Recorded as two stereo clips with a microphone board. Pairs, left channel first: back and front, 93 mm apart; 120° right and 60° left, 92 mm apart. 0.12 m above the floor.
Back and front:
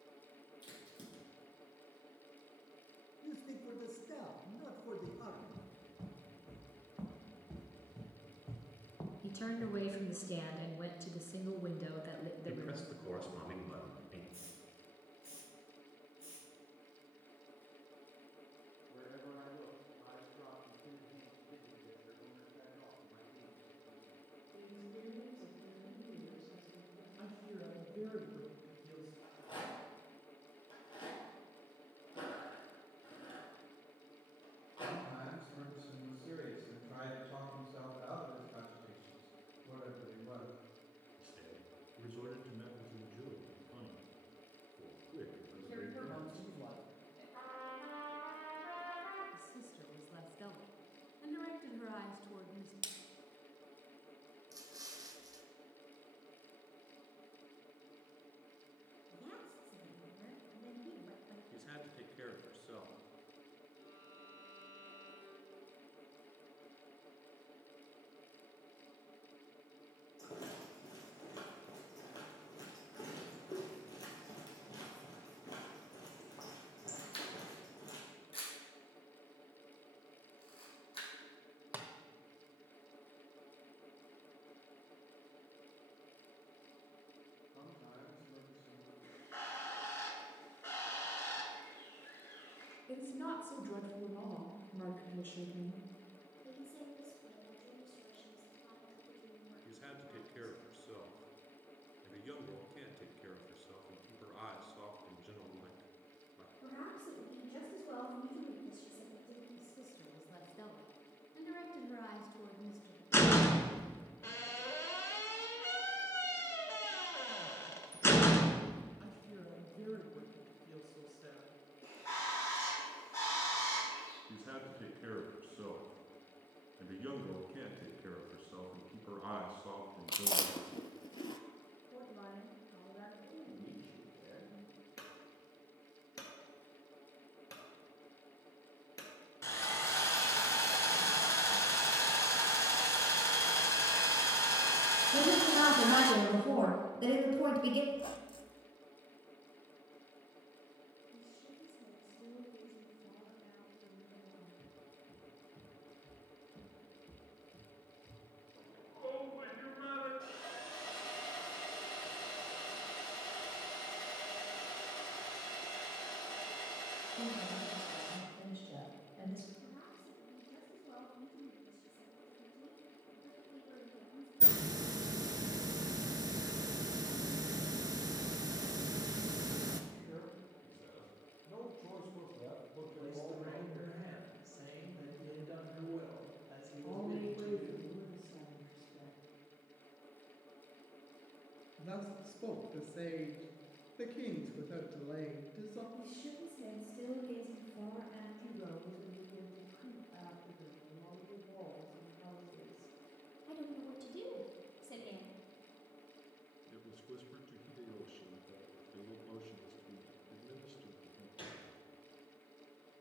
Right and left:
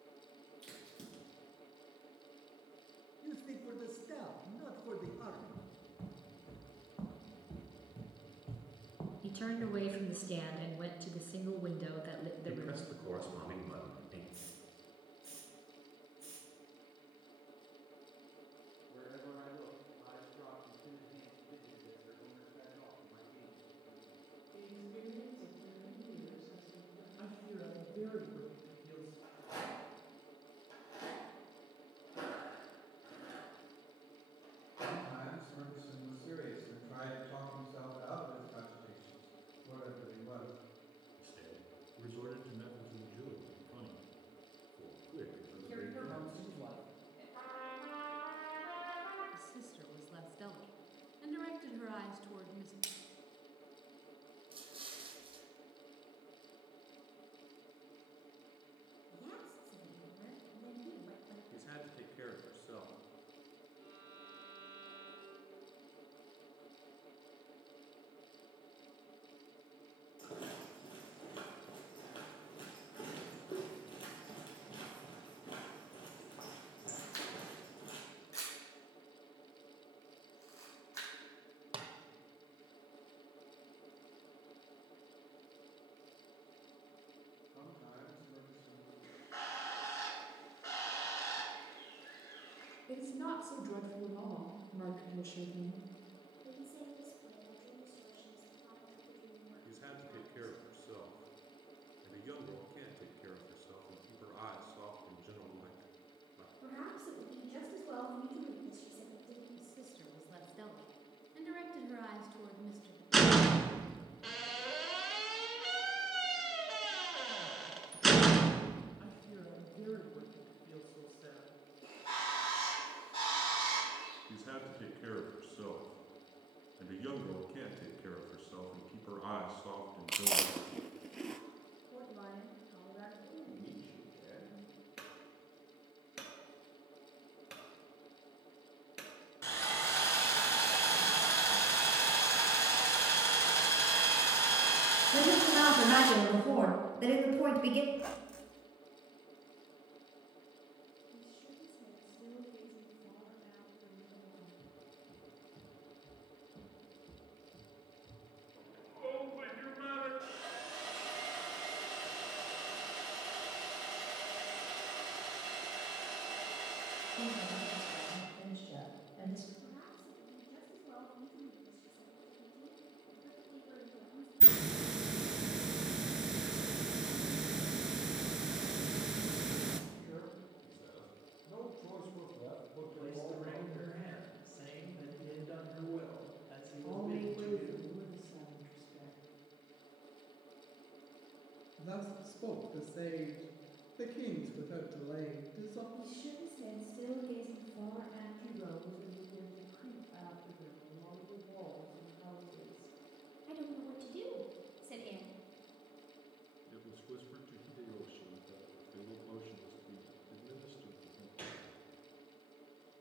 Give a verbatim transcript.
You speak for the staff, not for the army. He turned away from the stand and went to the single window that lit the room. He pressed the corresponding button. Wherever I look, eyes drop and two hands fidgeted as their owners back off my feet. The experience of many years has been, I fear I'm very willing to feel sorry. Sometimes Ferguson was serious and tried to talk himself out of his cogitations, whatever they were. Instead, he resorted to methods of agility and cunning. For quick, carried her home to his wife. His sister was less delicate and directed her eyes toward Mister Yes, said her, and then he went like She's had to take care of herself. It's not so dreadful at all, Mark had assured him. We can say it this way, that dream distortion is part of the dream work. She's had to take care of herself. And a young girl can't take care of herself and keep her eyes soft and gentle like... like Perhaps it would be just as well for you to read this, she said. His sister was less delicate and directed her eyes toward Mister I fear I'm very wicked to feel so sad. She's had to take care of herself, and a young girl can't take care of herself and keep her eyes soft and gentle. What line? All that We cannot imagine before that if the point begins. Finished yet, and this perhaps it would be just as well for you to read this, she said, but the paper in Here, he says, no choice was left but to place the ring in her hand, saying that he had done her will, as he was bidden to do. Thus spoke the sage. The kings without delay dissolved. He shook his head, still gazing far after he rose, and began to creep after them along the walls and houses. I don't know what to do, said Anne. It was whispered to Hideyoshi that the fatal potion was to be administered to him.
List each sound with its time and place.
0.6 s a crack: 160° left, 2.5 m
3.2 s a man speaking: 165° left, 1.5 m
5.0 s footsteps: 45° right, 4.5 m; by 9.9 s 165° right, 2.5 m
9.2 s a woman speaking: 165° right, 1.2 m
12.5 s a man speaking: 110° left, 2.0 m
14.3 s a hiss: straight behind, 3.5 m
18.9 s a man speaking: 155° right, 3.5 m
24.5 s a woman speaking: 50° right, 4.5 m
27.2 s a woman speaking: 75° right, 1.9 m
29.2 s a rattle: 165° right, 2.5 m
34.8 s a man speaking: 70° right, 4 m
41.2 s a man speaking: 45° left, 1.5 m
45.5 s a man speaking: 150° left, 4.5 m
47.3 s a trumpet: 105° right, 3 m
49.3 s a woman speaking: 145° left, 1.1 m
52.8 s a splash: 15° left, 0.9 m
54.5 s an explosion: 50° left, 1.0 m
59.1 s a woman speaking: 110° right, 1.6 m
61.5 s a man speaking: 100° right, 1.2 m
63.8 s a violin: 130° right, 4 m
70.2 s a rattle: 140° right, 2 m
77.1 s a camera shutter: 175° right, 2.5 m
81.7 s tapping: 70° left, 1.0 m
87.5 s a man speaking: 145° right, 4.5 m
89.0 s a bird: 140° right, 1.4 m
92.9 s a woman speaking: 130° right, 1.9 m
96.4 s a woman speaking: 100° left, 1.6 m
99.7 s a man speaking: 85° left, 1.3 m
106.6 s a woman speaking: 165° left, 3 m
109.6 s a woman speaking: 145° left, 1.6 m
113.1 s a door slam: 155° left, 1.1 m
119.0 s a woman speaking: 90° right, 1.6 m
121.8 s a bird: 120° right, 4.5 m
124.3 s a man speaking: 30° right, 1.3 m
130.1 s chewing: 155° left, 0.6 m
131.9 s a woman speaking: straight behind, 1.4 m
133.2 s a man speaking: 45° right, 4 m
135.0 s a clunk: 140° left, 1.8 m
139.4 s sawing: 150° right, 1.0 m
145.1 s a woman speaking: 10° right, 2 m
147.9 s a squeak: 160° left, 0.6 m
151.1 s a woman speaking: 135° right, 2 m
154.6 s footsteps: 115° right, 3.5 m; by 158.3 s 80° right, 6 m
158.6 s a shout: 160° left, 3 m
160.2 s sawing: 145° left, 3.5 m
167.2 s a woman speaking: 60° right, 4.5 m
169.6 s a woman speaking: 160° right, 3.5 m
174.4 s a hiss: 20° right, 0.7 m
179.9 s a man speaking: 110° right, 2.5 m
182.8 s a man speaking: 50° right, 3.5 m
186.8 s a woman speaking: 155° left, 2.5 m
191.8 s a woman speaking: 105° right, 1.7 m
195.9 s a woman speaking: 115° right, 2.5 m
198.4 s a woman speaking: 135° right, 3 m
203.5 s a woman speaking: 135° left, 2 m
206.7 s a man speaking: 110° right, 1.2 m
211.4 s a gunshot: 170° left, 1.6 m